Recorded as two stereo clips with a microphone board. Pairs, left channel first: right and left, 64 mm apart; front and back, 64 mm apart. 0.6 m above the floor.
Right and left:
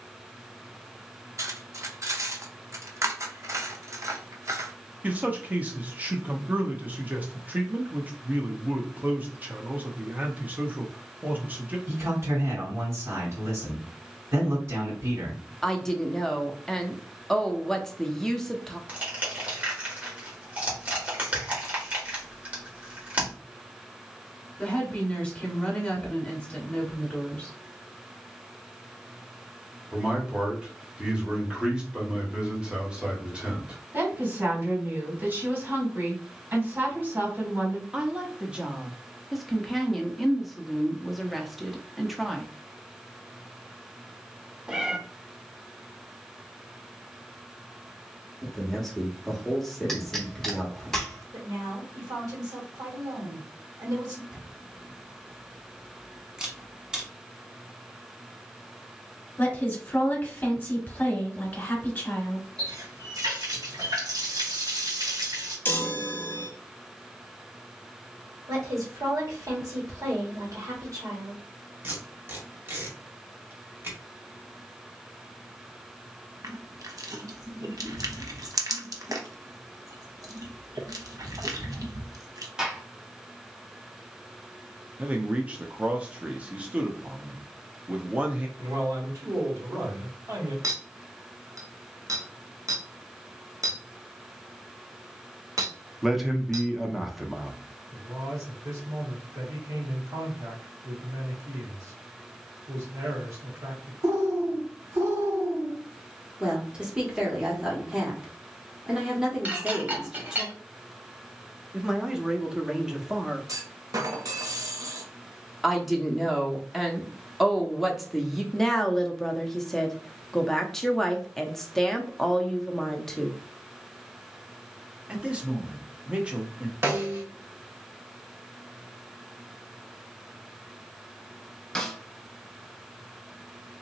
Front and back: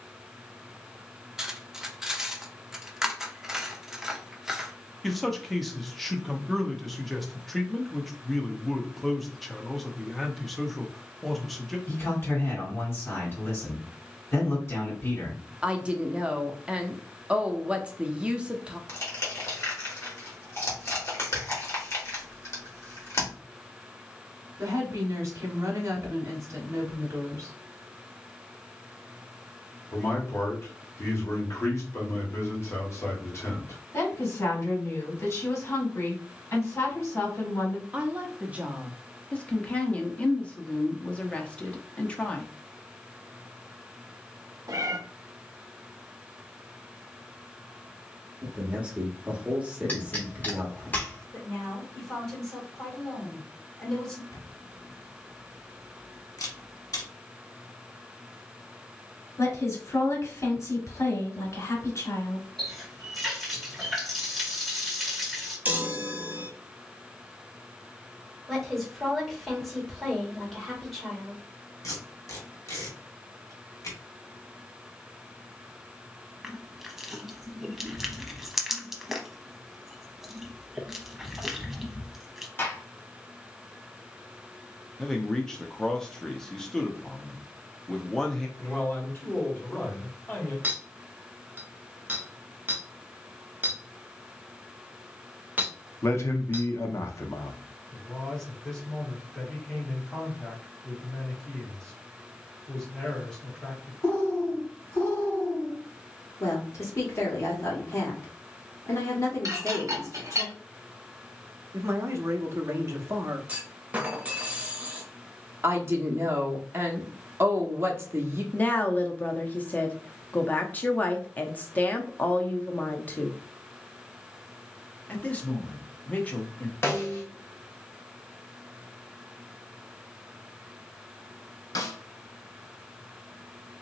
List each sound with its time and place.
1.4 s cutlery clinking: 100° left, 0.6 m
5.0 s a man speaking: 85° left, 0.7 m
11.9 s a man speaking: 45° left, 2 m
15.6 s a woman speaking: 160° right, 0.7 m
18.9 s crushing: 30° left, 1.7 m
24.6 s a woman speaking: 150° right, 1.1 m
29.9 s a man speaking: 20° left, 1.6 m
33.9 s a woman speaking: 40° left, 2.0 m
37.9 s a woman speaking: 145° left, 0.8 m
39.3 s a woman speaking: 5° left, 0.7 m
44.7 s a cat meowing: 165° left, 0.6 m
48.4 s a man speaking: 170° right, 1.2 m
49.9 s a pop: 15° right, 1.2 m
51.3 s a woman speaking: 80° left, 1.8 m
54.3 s a camera shutter: 10° left, 1.1 m
59.4 s a woman speaking: 30° right, 1.6 m
62.6 s a running tap: 90° left, 1.8 m
65.7 s a chime: 135° right, 1.0 m
68.5 s a woman speaking: 85° left, 1.9 m
71.8 s tape being pulled: 35° left, 1.3 m
76.4 s crushing: 95° left, 0.8 m
82.6 s a gunshot: 20° left, 1.1 m
85.0 s a man speaking: 65° left, 0.6 m
88.6 s a man speaking: 60° left, 1.9 m
90.6 s a clink: 120° left, 0.8 m
96.0 s a man speaking: 5° left, 0.8 m
97.9 s a man speaking: 80° left, 1.8 m
104.0 s a bird: 50° left, 1.8 m
106.4 s a woman speaking: 15° left, 1.4 m
109.5 s dishes clattering: 150° left, 1.1 m
111.7 s a man speaking: 165° left, 0.8 m
113.5 s a clunk: 115° left, 0.8 m
115.6 s a woman speaking: 175° left, 0.9 m
118.5 s a woman speaking: 15° right, 0.6 m
125.1 s a man speaking: 35° left, 0.8 m
126.8 s a snare drum: 45° left, 1.1 m
131.8 s a snare drum: 10° right, 0.7 m